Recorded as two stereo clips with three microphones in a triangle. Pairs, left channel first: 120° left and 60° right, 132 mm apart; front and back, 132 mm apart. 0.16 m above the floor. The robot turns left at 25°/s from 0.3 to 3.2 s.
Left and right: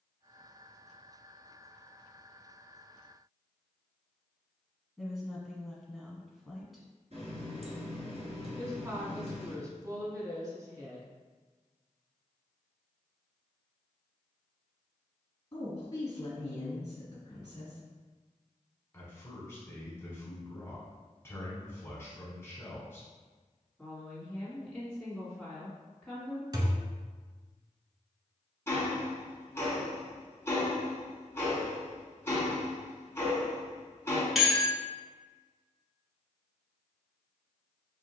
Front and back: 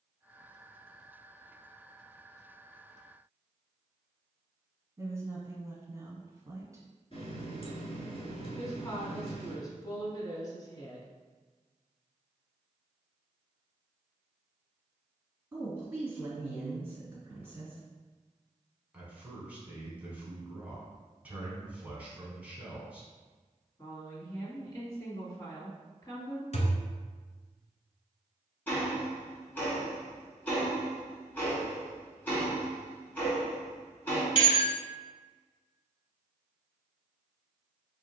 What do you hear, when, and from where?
5.0 s a woman speaking: 145° right, 1.2 m
7.1 s a running tap: 35° right, 1.4 m
8.6 s a woman speaking: 20° right, 1.2 m
15.5 s a woman speaking: 125° left, 1.6 m
18.9 s a man speaking: 125° left, 1.0 m
23.8 s a woman speaking: 40° left, 2.0 m
26.5 s a thud: 10° right, 0.7 m
28.7 s ticking: 65° left, 1.5 m
34.4 s a bell: 30° left, 1.2 m